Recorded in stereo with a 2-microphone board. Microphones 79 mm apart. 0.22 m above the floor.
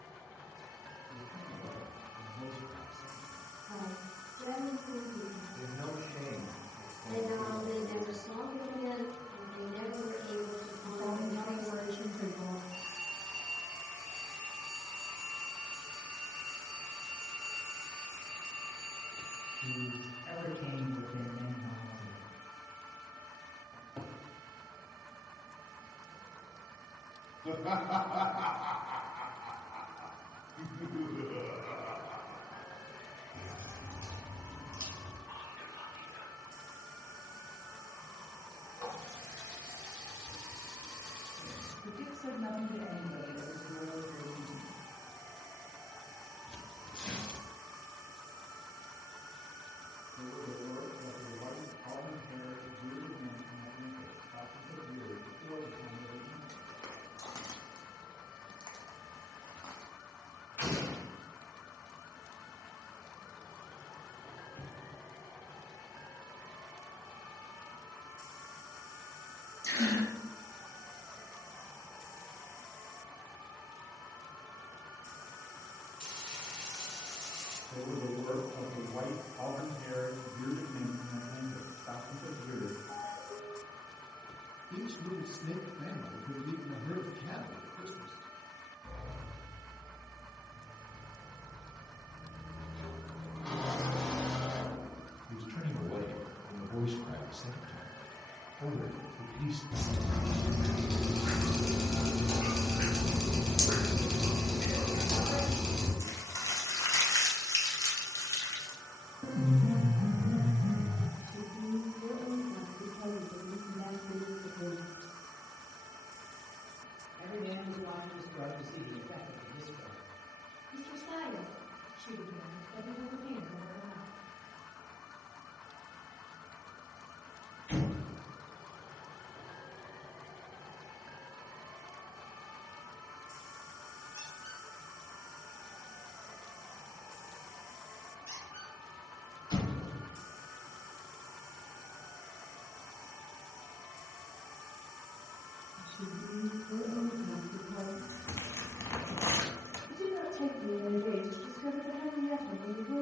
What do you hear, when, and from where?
1.1 s a man speaking: 30° left (ahead or behind), 1.9 m; by 3.5 s 10° right (ahead or behind), 1.8 m
3.7 s a woman speaking: 30° right (ahead or behind), 1.2 m
5.5 s a man speaking: 20° right (ahead or behind), 1.3 m
7.0 s a woman speaking: 10° left (ahead or behind), 1.9 m
10.8 s a woman speaking: 5° right (ahead or behind), 1.5 m
12.7 s a phone ringing: 20° left (ahead or behind), 1.6 m
19.6 s a man speaking: 25° left (ahead or behind), 1.2 m
23.7 s a cupboard door: 5° left (ahead or behind), 0.7 m
27.4 s laughter: 10° left (ahead or behind), 1.5 m
33.3 s keys jangling: 30° right (ahead or behind), 1.1 m
35.3 s whispering: 10° right (ahead or behind), 1.2 m
38.8 s a running tap: 30° left (ahead or behind), 1.7 m
41.8 s a woman speaking: 5° left (ahead or behind), 1.5 m
46.5 s tearing paper: 15° left (ahead or behind), 0.7 m
50.2 s a man speaking: 25° right (ahead or behind), 1.8 m
56.5 s footsteps: 45° left (ahead or behind), 1.6 m; by 59.9 s 15° left (ahead or behind), 1.2 m
60.6 s an explosion: 20° left (ahead or behind), 1.5 m
64.5 s an explosion: 25° left (ahead or behind), 0.5 m
69.6 s a gasp: 35° left (ahead or behind), 0.9 m
76.0 s frying: centre (ahead or behind), 2 m
77.7 s a man speaking: 20° left (ahead or behind), 1.1 m
82.9 s a ringtone: 35° left (ahead or behind), 0.8 m
84.7 s a man speaking: 10° right (ahead or behind), 1.1 m
88.8 s a sliding door: 10° left (ahead or behind), 1.6 m
95.3 s a man speaking: centre (ahead or behind), 1.1 m
99.7 s dripping: centre (ahead or behind), 1.8 m
106.0 s crumpling: 40° left (ahead or behind), 0.9 m
109.2 s a piano: 50° right (ahead or behind), 1.1 m
111.1 s a woman speaking: 20° right (ahead or behind), 1.0 m
117.2 s a man speaking: 40° left (ahead or behind), 1.4 m
120.7 s a woman speaking: 10° right (ahead or behind), 1.8 m
127.7 s an explosion: 25° left (ahead or behind), 1.8 m
134.1 s a squeak: 35° left (ahead or behind), 1.8 m
139.5 s an explosion: 70° left (ahead or behind), 0.6 m
145.8 s a woman speaking: 20° left (ahead or behind), 1.5 m
147.9 s tearing paper: 30° left (ahead or behind), 0.5 m
149.9 s a woman speaking: 40° left (ahead or behind), 1.4 m